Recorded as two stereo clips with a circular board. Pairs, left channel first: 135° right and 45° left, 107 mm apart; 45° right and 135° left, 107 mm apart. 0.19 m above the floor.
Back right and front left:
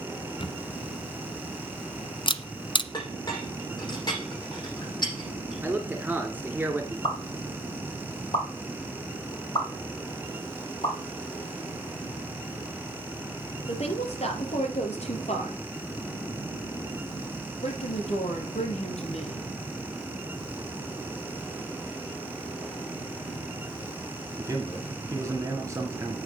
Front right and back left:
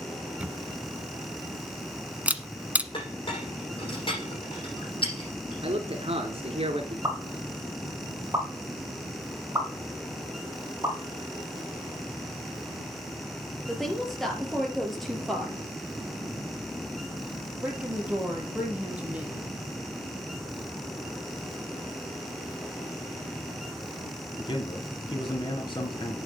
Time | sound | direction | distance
0.4 | a camera shutter | 150° right | 1.0 m
2.9 | a clink | 85° right | 7 m
5.6 | a man speaking | 115° left | 2 m
7.0 | a pop | 165° right | 3 m
13.7 | a woman speaking | 135° right | 3.5 m
17.6 | a woman speaking | 145° right | 4 m
24.4 | a man speaking | 15° right | 2.5 m